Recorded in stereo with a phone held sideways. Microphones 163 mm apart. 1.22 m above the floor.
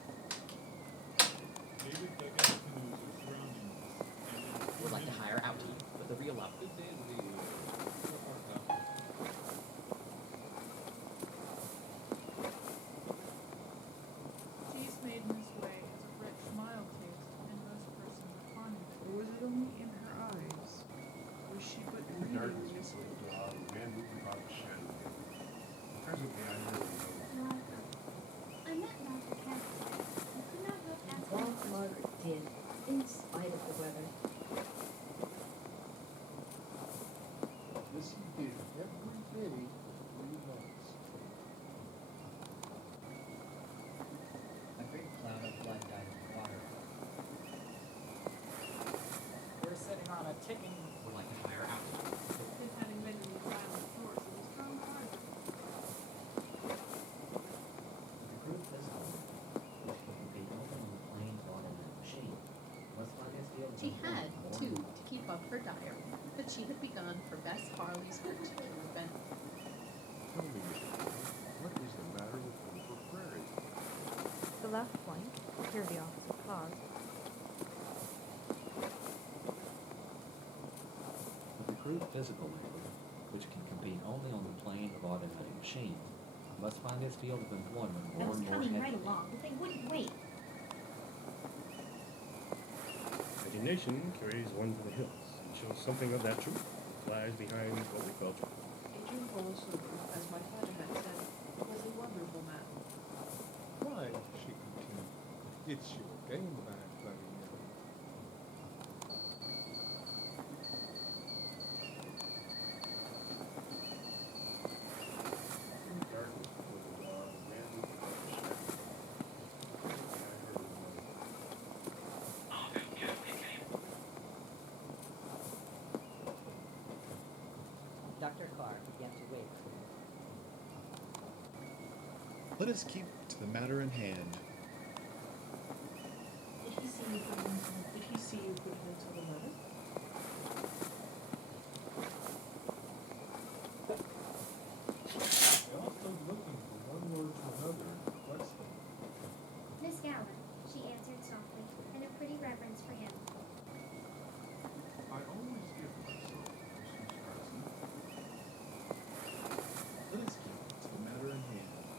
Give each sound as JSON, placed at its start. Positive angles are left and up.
{"t": 0.3, "sound": "a door slam", "side_deg": -10, "distance_m": 1.0}
{"t": 1.8, "sound": "a man speaking", "side_deg": -45, "distance_m": 1.4}
{"t": 4.8, "sound": "a man speaking", "side_deg": -25, "distance_m": 1.3}
{"t": 6.6, "sound": "a man speaking", "side_deg": -80, "distance_m": 2.5}
{"t": 8.7, "sound": "a piano", "side_deg": 45, "distance_m": 1.0}
{"t": 14.7, "sound": "a woman speaking", "side_deg": -15, "distance_m": 1.1}
{"t": 19.1, "sound": "a woman speaking", "side_deg": -75, "distance_m": 0.8}
{"t": 22.1, "sound": "a man speaking", "side_deg": -60, "distance_m": 5.0}
{"t": 27.3, "sound": "a woman speaking", "side_deg": 0, "distance_m": 3.0}
{"t": 31.0, "sound": "a woman speaking", "side_deg": -30, "distance_m": 3.5}
{"t": 37.8, "sound": "a man speaking", "side_deg": -45, "distance_m": 3.0}
{"t": 44.8, "sound": "a man speaking", "side_deg": -70, "distance_m": 4.5}
{"t": 49.6, "sound": "a man speaking", "side_deg": 0, "distance_m": 1.8}
{"t": 51.0, "sound": "a man speaking", "side_deg": -30, "distance_m": 4.5}
{"t": 52.6, "sound": "a woman speaking", "side_deg": -30, "distance_m": 4.0}
{"t": 58.2, "sound": "a man speaking", "side_deg": -60, "distance_m": 2.0}
{"t": 63.8, "sound": "a woman speaking", "side_deg": -20, "distance_m": 1.4}
{"t": 68.1, "sound": "laughter", "side_deg": -30, "distance_m": 3.5}
{"t": 70.3, "sound": "a man speaking", "side_deg": 5, "distance_m": 0.6}
{"t": 74.6, "sound": "a woman speaking", "side_deg": 10, "distance_m": 0.5}
{"t": 81.6, "sound": "a man speaking", "side_deg": -35, "distance_m": 1.0}
{"t": 88.2, "sound": "a woman speaking", "side_deg": 45, "distance_m": 1.4}
{"t": 93.4, "sound": "a man speaking", "side_deg": 75, "distance_m": 0.8}
{"t": 98.9, "sound": "a woman speaking", "side_deg": 0, "distance_m": 2.0}
{"t": 103.8, "sound": "a man speaking", "side_deg": 5, "distance_m": 0.9}
{"t": 109.1, "sound": "an alarm clock", "side_deg": -40, "distance_m": 4.0}
{"t": 115.8, "sound": "a man speaking", "side_deg": -40, "distance_m": 4.0}
{"t": 122.5, "sound": "whispering", "side_deg": -60, "distance_m": 4.5}
{"t": 128.2, "sound": "a man speaking", "side_deg": -35, "distance_m": 0.7}
{"t": 132.6, "sound": "a man speaking", "side_deg": -60, "distance_m": 0.6}
{"t": 136.6, "sound": "a woman speaking", "side_deg": -35, "distance_m": 4.5}
{"t": 137.9, "sound": "a woman speaking", "side_deg": 60, "distance_m": 1.6}
{"t": 143.9, "sound": "crumpling", "side_deg": -80, "distance_m": 2.5}
{"t": 145.7, "sound": "a man speaking", "side_deg": 40, "distance_m": 2.5}
{"t": 149.8, "sound": "a woman speaking", "side_deg": 65, "distance_m": 1.4}
{"t": 155.1, "sound": "a man speaking", "side_deg": -15, "distance_m": 2.5}
{"t": 160.1, "sound": "a man speaking", "side_deg": -80, "distance_m": 2.5}